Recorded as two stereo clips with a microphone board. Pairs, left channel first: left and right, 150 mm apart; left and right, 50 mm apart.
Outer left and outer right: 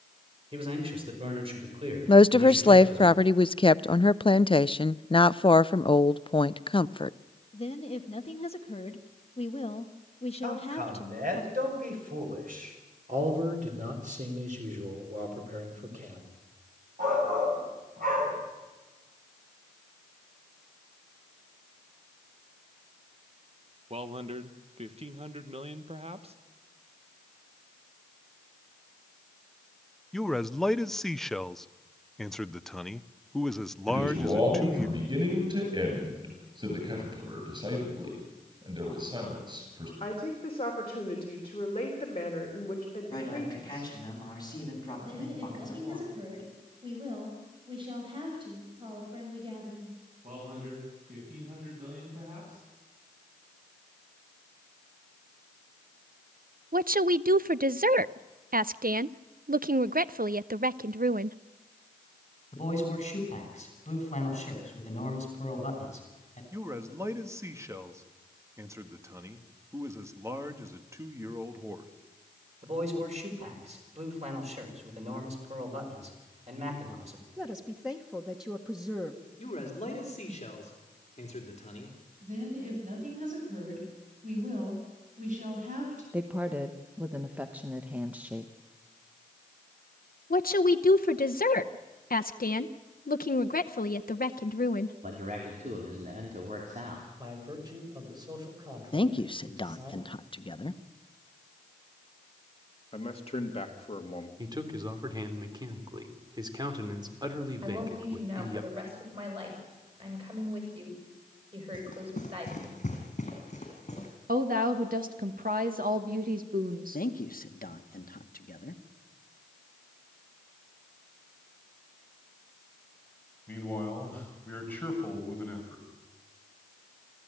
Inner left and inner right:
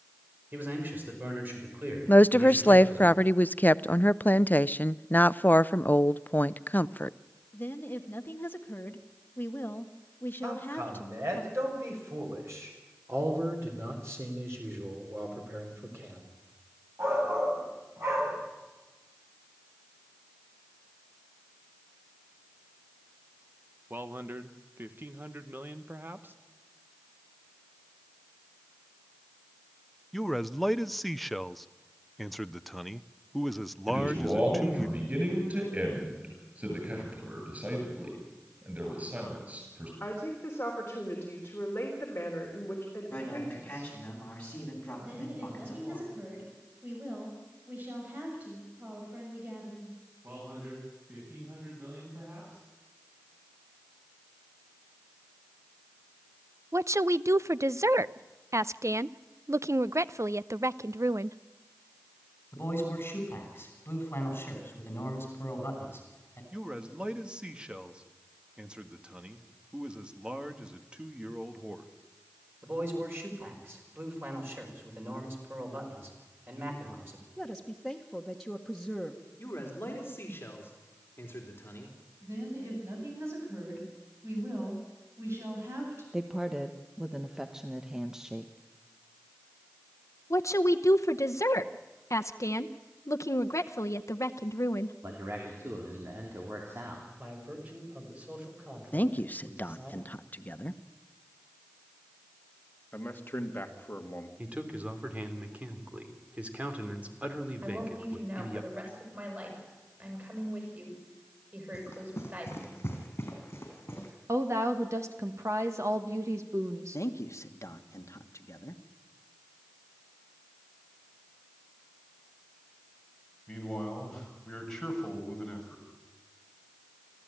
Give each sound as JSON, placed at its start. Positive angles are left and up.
{"t": 0.5, "sound": "a man speaking", "side_deg": -40, "distance_m": 6.0}
{"t": 2.1, "sound": "a woman speaking", "side_deg": 35, "distance_m": 0.5}
{"t": 7.5, "sound": "a woman speaking", "side_deg": 45, "distance_m": 1.5}
{"t": 10.4, "sound": "a man speaking", "side_deg": -65, "distance_m": 6.5}
{"t": 13.1, "sound": "a man speaking", "side_deg": -60, "distance_m": 3.5}
{"t": 17.0, "sound": "a shout", "side_deg": -65, "distance_m": 7.5}
{"t": 23.9, "sound": "a man speaking", "side_deg": -45, "distance_m": 1.5}
{"t": 30.1, "sound": "a man speaking", "side_deg": 0, "distance_m": 0.6}
{"t": 33.9, "sound": "a man speaking", "side_deg": -30, "distance_m": 10.0}
{"t": 40.0, "sound": "a woman speaking", "side_deg": 40, "distance_m": 3.5}
{"t": 43.1, "sound": "a man speaking", "side_deg": 25, "distance_m": 9.5}
{"t": 45.0, "sound": "a woman speaking", "side_deg": -35, "distance_m": 6.5}
{"t": 50.2, "sound": "a man speaking", "side_deg": -60, "distance_m": 9.5}
{"t": 56.7, "sound": "a woman speaking", "side_deg": -75, "distance_m": 0.5}
{"t": 62.5, "sound": "a man speaking", "side_deg": 50, "distance_m": 6.5}
{"t": 66.5, "sound": "a man speaking", "side_deg": -20, "distance_m": 1.7}
{"t": 72.6, "sound": "a man speaking", "side_deg": -50, "distance_m": 5.5}
{"t": 77.4, "sound": "a woman speaking", "side_deg": -5, "distance_m": 1.4}
{"t": 79.4, "sound": "a man speaking", "side_deg": 50, "distance_m": 3.5}
{"t": 82.2, "sound": "a woman speaking", "side_deg": -60, "distance_m": 9.5}
{"t": 86.1, "sound": "a woman speaking", "side_deg": -10, "distance_m": 1.0}
{"t": 90.3, "sound": "a woman speaking", "side_deg": 75, "distance_m": 0.7}
{"t": 95.0, "sound": "a man speaking", "side_deg": -60, "distance_m": 3.5}
{"t": 97.2, "sound": "a man speaking", "side_deg": -25, "distance_m": 5.5}
{"t": 98.9, "sound": "a man speaking", "side_deg": 35, "distance_m": 0.9}
{"t": 102.9, "sound": "a man speaking", "side_deg": 40, "distance_m": 2.5}
{"t": 104.4, "sound": "a man speaking", "side_deg": -30, "distance_m": 3.0}
{"t": 107.6, "sound": "a woman speaking", "side_deg": -40, "distance_m": 8.0}
{"t": 111.7, "sound": "running footsteps", "side_deg": 55, "distance_m": 3.5}
{"t": 114.3, "sound": "a woman speaking", "side_deg": -70, "distance_m": 1.9}
{"t": 116.9, "sound": "a man speaking", "side_deg": 70, "distance_m": 1.5}
{"t": 123.5, "sound": "a man speaking", "side_deg": 10, "distance_m": 6.0}